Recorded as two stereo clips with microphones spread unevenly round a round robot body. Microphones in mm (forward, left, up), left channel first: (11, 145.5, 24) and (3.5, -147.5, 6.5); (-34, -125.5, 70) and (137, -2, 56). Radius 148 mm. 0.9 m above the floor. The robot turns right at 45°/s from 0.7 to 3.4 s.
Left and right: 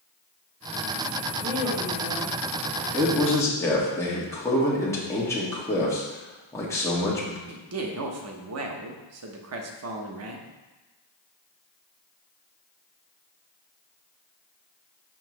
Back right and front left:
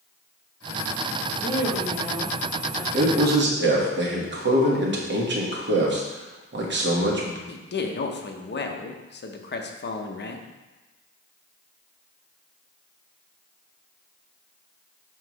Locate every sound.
1.4 s a woman speaking: 105° right, 2 m; by 2.8 s 40° right, 2 m
2.9 s a man speaking: 15° right, 1.6 m; by 7.4 s 5° left, 1.6 m
7.5 s a man speaking: 115° right, 0.9 m